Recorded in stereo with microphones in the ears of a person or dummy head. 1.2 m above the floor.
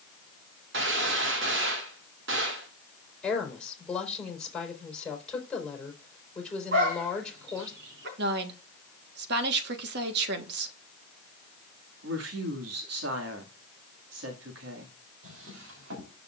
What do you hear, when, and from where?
0.7 s a gunshot: 65° right (ahead or behind), 1.8 m
3.2 s a woman speaking: 10° left (ahead or behind), 4 m
6.7 s a dog barking: 65° right (ahead or behind), 4.5 m
8.2 s a woman speaking: 65° right (ahead or behind), 1.3 m
12.0 s a woman speaking: 70° right (ahead or behind), 2.0 m
15.2 s a drawer: 85° right, 3.5 m